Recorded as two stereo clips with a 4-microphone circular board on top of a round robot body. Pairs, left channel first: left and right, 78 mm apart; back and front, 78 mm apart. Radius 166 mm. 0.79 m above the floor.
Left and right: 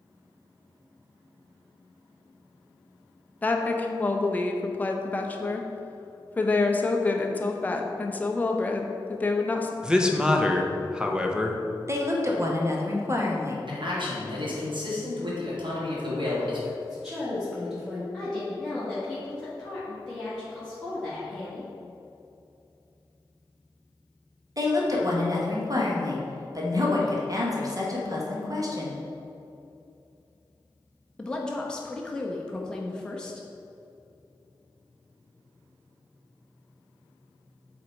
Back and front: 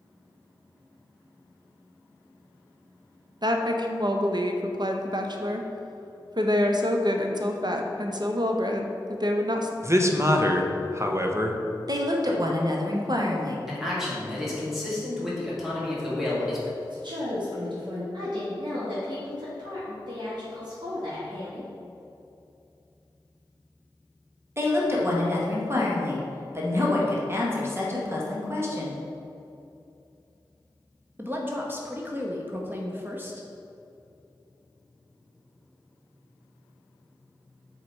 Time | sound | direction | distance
3.4 | a woman speaking | 20° left | 0.7 m
9.8 | a man speaking | 15° right | 0.8 m
11.9 | a woman speaking | 35° right | 1.0 m
13.7 | a man speaking | 90° right | 1.9 m
16.8 | a woman speaking | straight ahead | 1.8 m
18.1 | a woman speaking | 10° left | 2.0 m
24.6 | a woman speaking | 55° right | 1.5 m
31.2 | a woman speaking | 20° left | 0.9 m